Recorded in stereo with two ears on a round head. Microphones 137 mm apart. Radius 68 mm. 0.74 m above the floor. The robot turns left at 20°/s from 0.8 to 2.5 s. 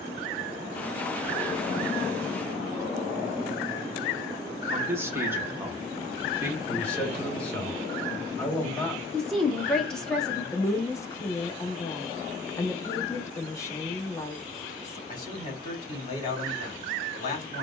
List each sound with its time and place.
4.7 s a man speaking: 15° right (ahead or behind), 1.0 m
6.7 s a man speaking: 10° left (ahead or behind), 1.6 m
9.1 s a woman speaking: 5° left (ahead or behind), 1.3 m
10.5 s a woman speaking: 20° left (ahead or behind), 0.9 m
15.1 s a man speaking: 30° left (ahead or behind), 2.5 m